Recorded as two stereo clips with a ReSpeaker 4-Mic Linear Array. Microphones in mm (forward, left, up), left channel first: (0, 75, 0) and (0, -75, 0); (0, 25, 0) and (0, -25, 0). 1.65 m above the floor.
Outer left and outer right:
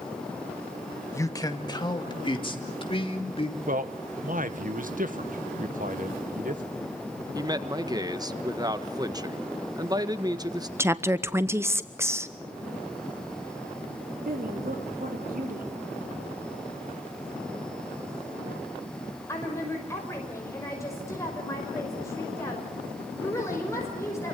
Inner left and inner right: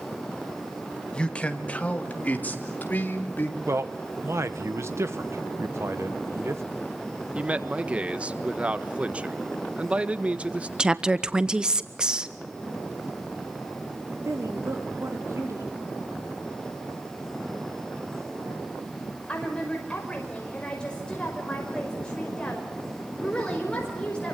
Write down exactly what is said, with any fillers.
You can count its three big, well, why? He was different, replied Edith. He met my gaze without flinching, and lighted me to the... Chapter twenty-six. I remembered everything, and I just stood up at my place and freaked out. Marilla, you must use that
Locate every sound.
1.1 s a man speaking: 20° left (ahead or behind), 1.8 m; by 3.6 s 40° left (ahead or behind), 4.5 m
3.7 s a man speaking: 60° right (ahead or behind), 1.5 m
7.3 s a man speaking: 25° right (ahead or behind), 1.4 m
10.8 s a woman speaking: 15° right (ahead or behind), 0.9 m
14.2 s a woman speaking: 75° right (ahead or behind), 4 m
19.3 s a woman speaking: 20° left (ahead or behind), 5.5 m